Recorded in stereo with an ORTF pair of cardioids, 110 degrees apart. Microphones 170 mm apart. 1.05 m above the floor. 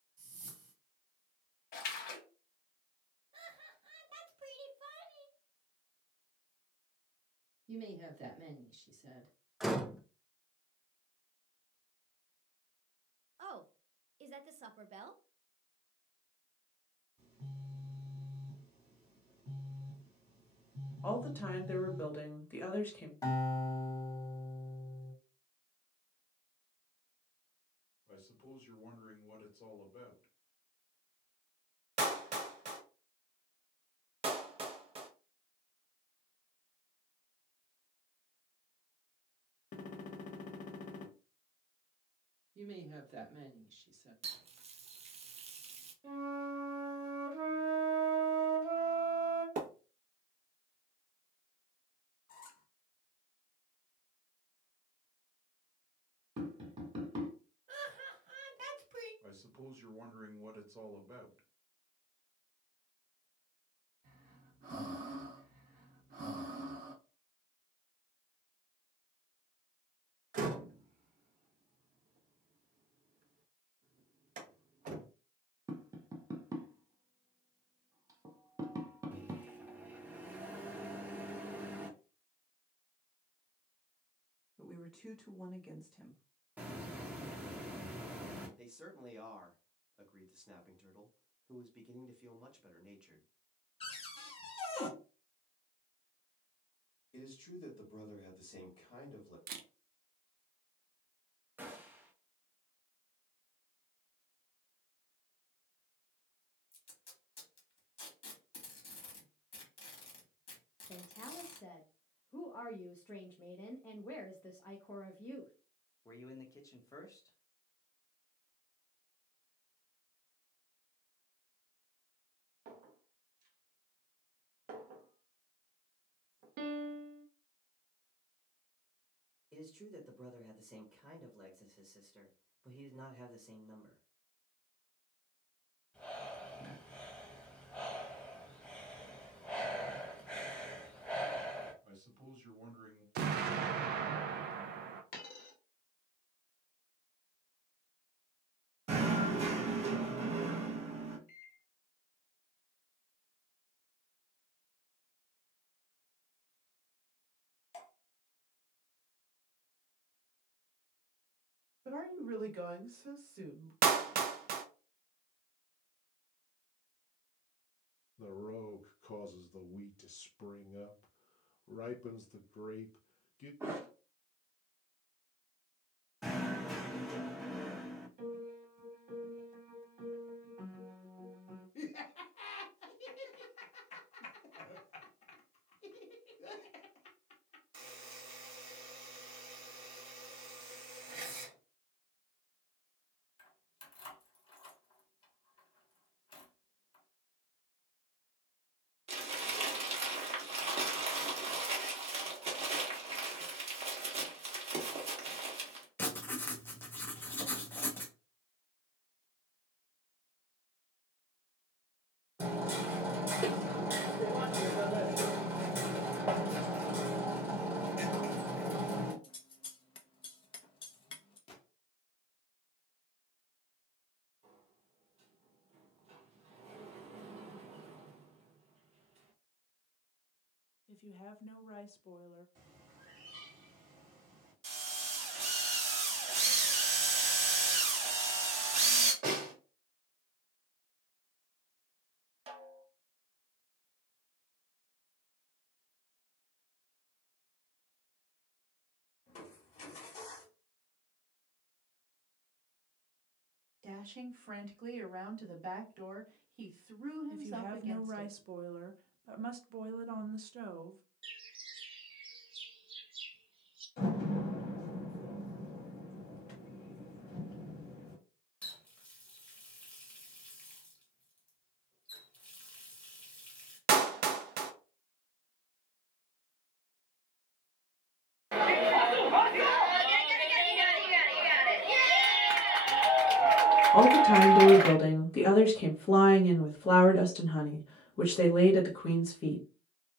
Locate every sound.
0.2 s a whoosh: 50° right, 1.5 m
1.7 s a splash: 65° left, 1.0 m
3.3 s laughter: 30° right, 1.2 m
7.7 s a woman speaking: 45° right, 1.7 m
9.6 s a door slam: straight ahead, 0.6 m
13.4 s a woman speaking: 45° right, 0.5 m
17.2 s a phone buzzing: 40° right, 1.7 m
21.0 s a woman speaking: 10° left, 1.1 m
23.2 s a guitar: 25° left, 1.2 m
28.1 s a man speaking: 50° left, 1.3 m
32.0 s a clap: 45° right, 1.5 m
34.2 s a clap: 35° right, 0.8 m
39.7 s a gunshot: 50° left, 0.6 m
42.5 s a woman speaking: 45° right, 1.3 m
44.2 s a running tap: 35° right, 0.5 m
46.0 s a flute: 25° right, 1.4 m
49.5 s a splash: 50° right, 0.9 m
52.3 s a squeak: 55° left, 0.5 m
56.4 s tapping: 35° right, 1.6 m
57.7 s laughter: 45° right, 1.5 m
59.2 s a man speaking: 15° right, 1.1 m
64.0 s breathing: 55° right, 1.1 m
70.3 s a door slam: 50° right, 0.8 m
75.7 s tapping: 20° right, 0.5 m
79.1 s a microwave: 10° right, 0.7 m
84.6 s a woman speaking: straight ahead, 0.6 m
86.6 s a hiss: 10° right, 0.9 m
88.6 s a man speaking: 5° right, 0.8 m
93.8 s a cupboard door: 35° left, 0.8 m
97.1 s a man speaking: 40° left, 1.3 m
99.5 s a camera shutter: 65° right, 0.5 m
101.6 s a gunshot: 10° right, 0.7 m
106.7 s tape being pulled: 35° left, 1.3 m
110.9 s a woman speaking: 20° left, 0.7 m
116.0 s a man speaking: 20° left, 0.9 m
122.7 s a clink: 55° right, 0.8 m
126.6 s a piano: 60° right, 0.6 m
129.5 s a man speaking: 5° right, 1.1 m
135.9 s breathing: 5° left, 1.2 m
141.8 s a man speaking: 50° right, 1.5 m
143.2 s an explosion: 70° right, 0.6 m
145.1 s a dropped coin: 65° left, 1.1 m
148.9 s knocking: 40° right, 0.8 m
151.3 s a microwave: 65° left, 0.8 m
157.7 s dripping: 35° left, 0.9 m
161.8 s a woman speaking: 60° right, 1.2 m
163.8 s a clap: 65° right, 0.6 m
168.2 s a man speaking: 45° left, 0.5 m
173.6 s a thud: 15° right, 1.0 m
176.2 s knocking: straight ahead, 0.9 m
178.2 s a piano: 50° right, 1.5 m
181.8 s laughter: 40° left, 1.1 m
187.7 s a buzzer: 30° right, 1.4 m
193.4 s keys jangling: 30° left, 1.1 m
199.1 s crumpling: 35° right, 1.2 m
206.0 s writing: 10° left, 0.7 m
212.4 s hammering: 10° right, 1.1 m
219.2 s scissors: 30° left, 0.6 m
221.5 s a gunshot: 35° left, 1.0 m
224.4 s a sliding door: 40° right, 0.6 m
230.9 s a woman speaking: 40° left, 0.5 m
232.6 s a bird: 50° right, 1.4 m
234.6 s a drill: 40° right, 1.1 m
239.2 s a snare drum: 50° right, 1.3 m
242.5 s a snare drum: 35° right, 0.9 m
249.3 s crushing: 45° left, 1.4 m
253.8 s a woman speaking: 55° right, 1.1 m
257.3 s a woman speaking: 65° right, 0.6 m
261.2 s a bird: 30° right, 0.6 m
264.0 s a door slam: 65° left, 1.4 m
268.6 s a running tap: 10° left, 1.1 m
273.9 s a clap: 65° right, 0.7 m
278.5 s a shout: 20° right, 1.1 m
283.9 s a woman speaking: 35° left, 0.8 m